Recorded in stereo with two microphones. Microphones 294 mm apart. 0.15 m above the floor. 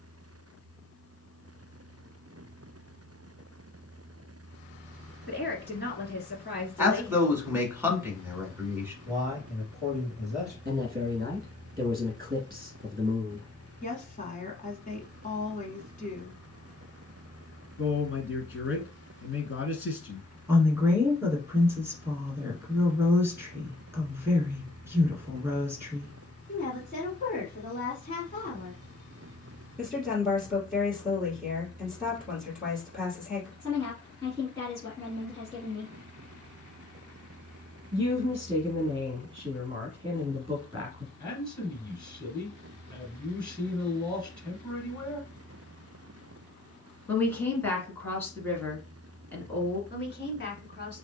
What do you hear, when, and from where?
5.3 s a woman speaking: 35° left (ahead or behind), 1.8 m
6.8 s a man speaking: 10° right (ahead or behind), 1.5 m
9.1 s a man speaking: 15° left (ahead or behind), 3 m
10.7 s a man speaking: 30° right (ahead or behind), 2.5 m
13.8 s a woman speaking: 25° left (ahead or behind), 1.1 m
17.8 s a man speaking: 45° left (ahead or behind), 1.5 m
20.5 s a woman speaking: 10° right (ahead or behind), 1.7 m
26.5 s a woman speaking: 30° left (ahead or behind), 1.4 m
29.8 s a woman speaking: centre (ahead or behind), 2.5 m
33.6 s a woman speaking: 10° left (ahead or behind), 1.7 m
37.9 s a woman speaking: 20° right (ahead or behind), 1.4 m
41.2 s a man speaking: 5° left (ahead or behind), 1.3 m
47.1 s a woman speaking: 5° left (ahead or behind), 2 m
49.9 s a woman speaking: 35° left (ahead or behind), 1.3 m